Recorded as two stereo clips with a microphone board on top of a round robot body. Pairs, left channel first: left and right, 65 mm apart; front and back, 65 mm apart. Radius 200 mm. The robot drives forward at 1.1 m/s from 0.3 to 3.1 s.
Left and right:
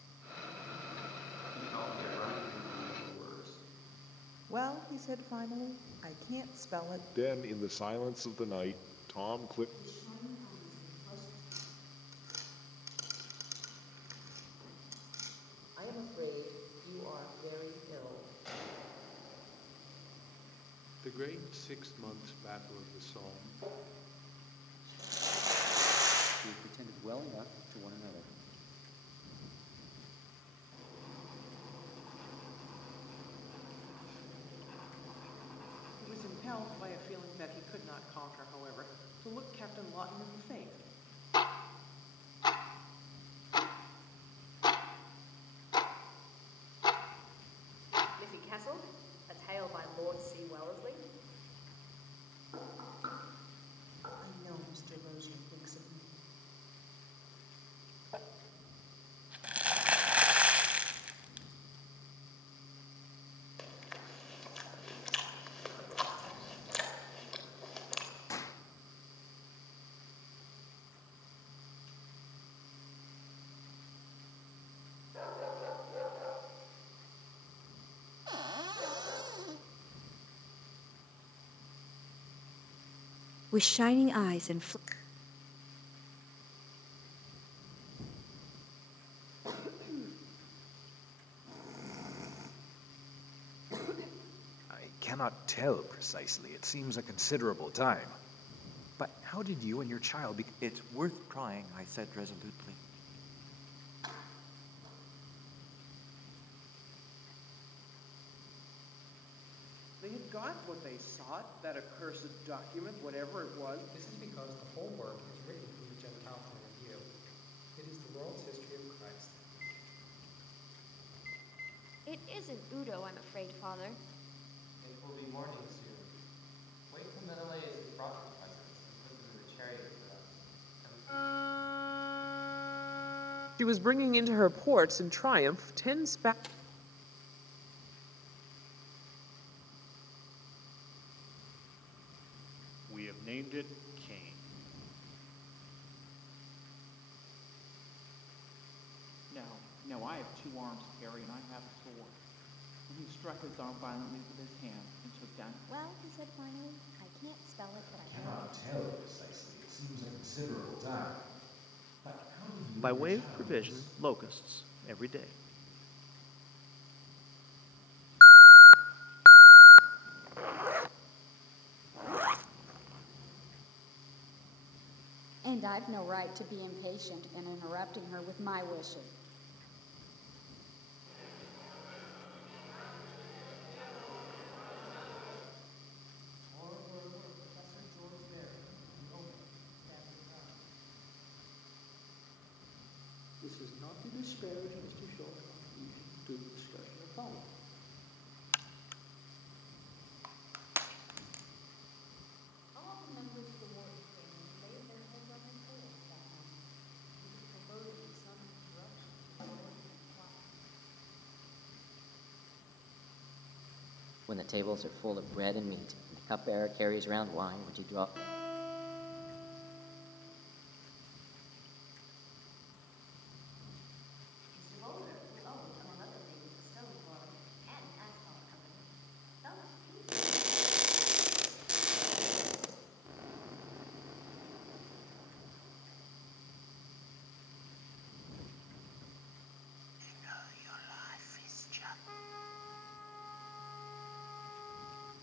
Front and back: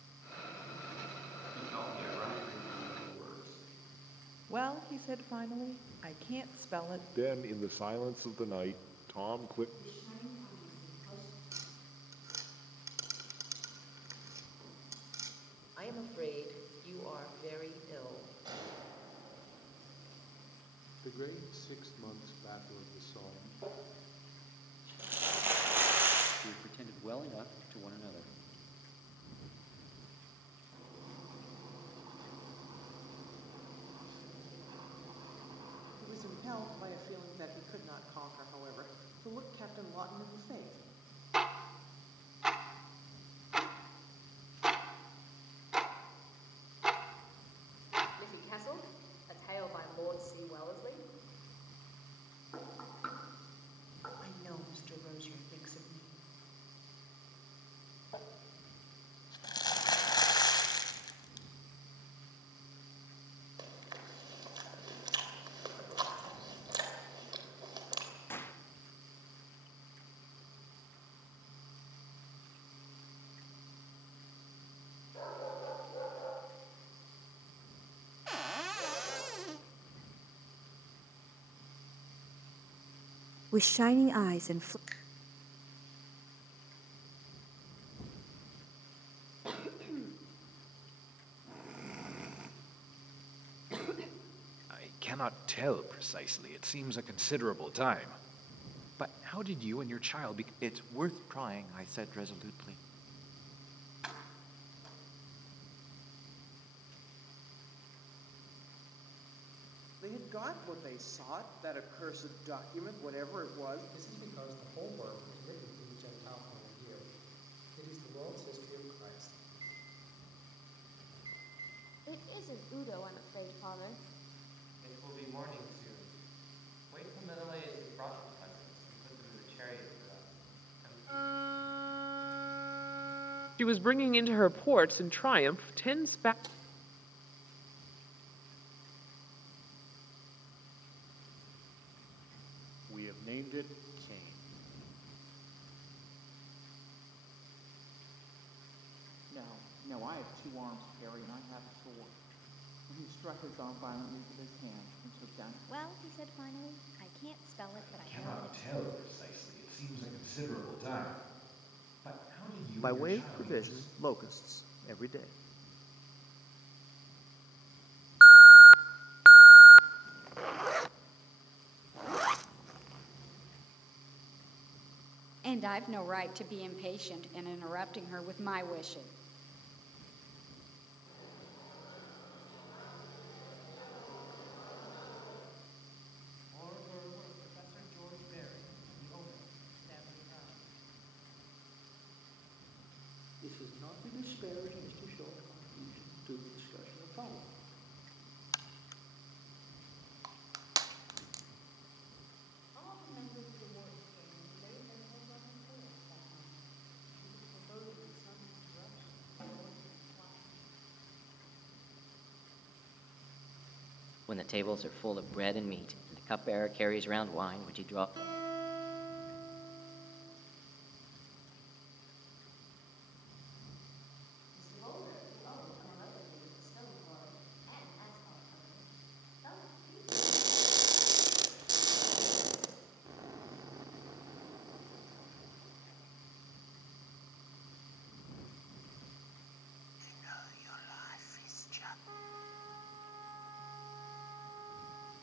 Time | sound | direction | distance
1.6 | a man speaking | 110° left | 8.5 m
4.5 | a woman speaking | 115° right | 1.9 m
7.2 | a man speaking | 175° left | 1.0 m
9.8 | a woman speaking | 75° left | 9 m
11.5 | tapping | 135° right | 3.5 m
15.8 | a woman speaking | 75° right | 4 m
18.4 | a gunshot | straight behind | 5.5 m
21.0 | a man speaking | straight ahead | 2.5 m
23.6 | crumpling | 120° right | 8.5 m
26.4 | a man speaking | 65° right | 2.5 m
30.7 | writing | straight behind | 4 m
36.0 | a woman speaking | 165° left | 3 m
41.3 | ticking | 100° left | 1.0 m
48.2 | a woman speaking | 35° right | 4 m
52.5 | knocking | 80° right | 9.5 m
54.2 | a woman speaking | 70° right | 4.5 m
58.1 | crumpling | 15° right | 1.3 m
63.6 | chewing | 175° left | 3.5 m
68.3 | a gunshot | 55° left | 1.4 m
75.1 | a dog barking | 15° right | 6.5 m
78.3 | a cupboard door | 95° right | 0.7 m
83.5 | a woman speaking | 165° right | 0.6 m
84.9 | a finger snap | 85° left | 0.9 m
89.5 | a cough | 105° right | 1.7 m
94.7 | a man speaking | 115° left | 0.8 m
100.6 | a man speaking | 115° right | 1.1 m
104.0 | keys jangling | 100° right | 4 m
110.0 | a woman speaking | 145° right | 2.5 m
113.9 | a man speaking | 165° left | 5 m
119.5 | a microwave | 170° right | 3.5 m
122.1 | a woman speaking | 10° left | 1.6 m
124.8 | a man speaking | 115° left | 6 m
131.1 | a violin | 135° left | 0.9 m
133.6 | a woman speaking | 60° right | 0.6 m
136.4 | tearing paper | 170° right | 3 m
142.9 | a man speaking | 165° right | 1.4 m
149.3 | a woman speaking | 175° left | 1.9 m
155.7 | a woman speaking | 75° right | 2 m
157.8 | a man speaking | 70° right | 5.5 m
162.8 | a man speaking | 20° right | 0.7 m
168.2 | an alarm | 100° left | 0.7 m
170.1 | a zipper | 85° right | 0.6 m
175.4 | a woman speaking | 95° right | 1.7 m
181.1 | a microwave | straight ahead | 3 m
186.5 | a man speaking | 65° right | 5.5 m
193.4 | a man speaking | 125° left | 3 m
198.5 | a crack | 35° left | 0.7 m
200.2 | crushing | 145° right | 0.8 m
202.8 | a woman speaking | 60° left | 5.5 m
209.4 | a snare drum | 75° left | 6 m
214.3 | a man speaking | 75° right | 1.1 m
218.2 | a guitar | 170° right | 6.5 m
224.6 | a woman speaking | 25° right | 6.5 m
230.1 | crushing | 165° right | 1.1 m
233.1 | an explosion | 145° right | 1.7 m
240.0 | whispering | 40° right | 1.3 m
242.1 | a trumpet | 170° left | 1.7 m